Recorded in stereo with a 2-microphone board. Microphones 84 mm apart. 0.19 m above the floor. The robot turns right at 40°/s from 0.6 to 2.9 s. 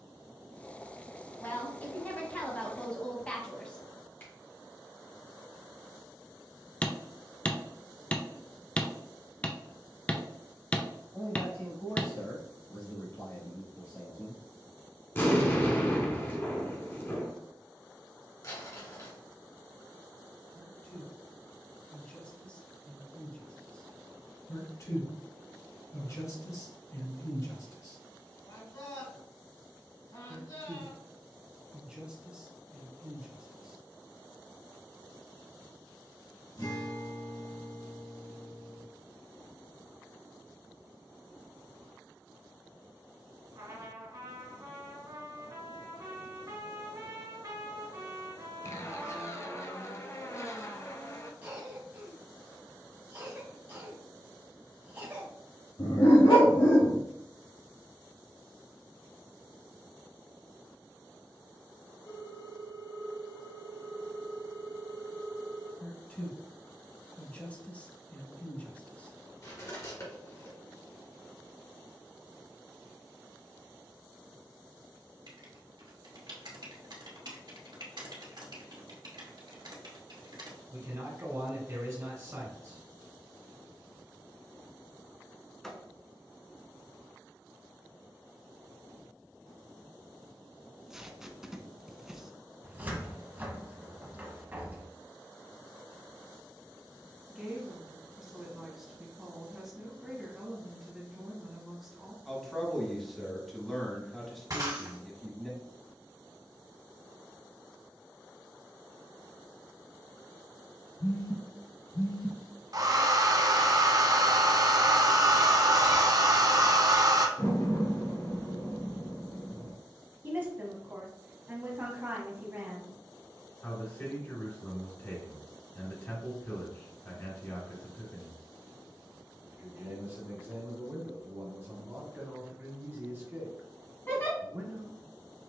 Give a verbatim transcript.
Well, you can never tell about those old bachelors. Only got ten cores, sir, was the reply of the youthful salesman. Part two, of justice and injustice. Time's up. Time's up. Of justice and injustice. Two, of justice and injustice. We cannot go on if there is not silence. Gaylord, for so it likes to be called, has no greater element of enjoyment amongst all. I'll trouble you, sir, to learn how to speak to me if you've never... He missed them, of course, and went on crying as he ran. How the city Jerusalem was taken, and the temple pillaged by Antiochus Epiphanes. Mister Jameson examined the windows. One was unlocked and offered an easy escape. The window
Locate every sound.
1.4 s a woman speaking: 20° left (ahead or behind), 1.0 m; by 3.9 s 15° left (ahead or behind), 1.0 m
4.2 s a finger snap: 25° left (ahead or behind), 1.5 m
6.8 s hammering: 15° left (ahead or behind), 0.5 m
11.1 s a man speaking: 45° left (ahead or behind), 1.6 m
15.2 s an explosion: 25° left (ahead or behind), 0.9 m
18.4 s crumpling: 45° left (ahead or behind), 2 m
20.5 s a man speaking: 15° left (ahead or behind), 1.1 m
24.5 s a man speaking: 45° left (ahead or behind), 1.8 m
28.4 s a man speaking: 50° left (ahead or behind), 2.0 m
30.3 s a man speaking: 10° right (ahead or behind), 1.2 m
36.6 s a guitar: 60° left (ahead or behind), 1.6 m
43.5 s a trumpet: 50° right (ahead or behind), 1.9 m
48.6 s a zipper: 35° left (ahead or behind), 0.6 m
51.4 s a cough: 25° right (ahead or behind), 1.0 m
55.8 s a dog barking: 80° left, 1.6 m
62.1 s a ringtone: 75° left (ahead or behind), 2.5 m
65.8 s a man speaking: 20° left (ahead or behind), 1.0 m
69.4 s cutlery clinking: 40° left (ahead or behind), 1.5 m
75.3 s writing: 65° right (ahead or behind), 1.2 m
80.7 s a man speaking: 40° right (ahead or behind), 1.9 m
85.6 s a thud: 5° left (ahead or behind), 0.7 m
90.6 s tape being pulled: 5° right (ahead or behind), 0.6 m
92.6 s a cupboard door: 20° right (ahead or behind), 0.8 m
97.3 s a woman speaking: 5° right (ahead or behind), 1.2 m
102.2 s a man speaking: centre (ahead or behind), 1.1 m
104.5 s breaking glass: 45° right (ahead or behind), 1.6 m
111.0 s a phone buzzing: 60° left (ahead or behind), 0.9 m
112.7 s a hair dryer: 50° right (ahead or behind), 0.5 m
117.4 s a door slam: 55° left (ahead or behind), 1.7 m
120.2 s a woman speaking: 25° right (ahead or behind), 1.0 m
123.6 s a man speaking: 30° left (ahead or behind), 1.5 m
129.4 s a man speaking: 30° right (ahead or behind), 1.2 m
134.1 s a giggle: 30° left (ahead or behind), 1.4 m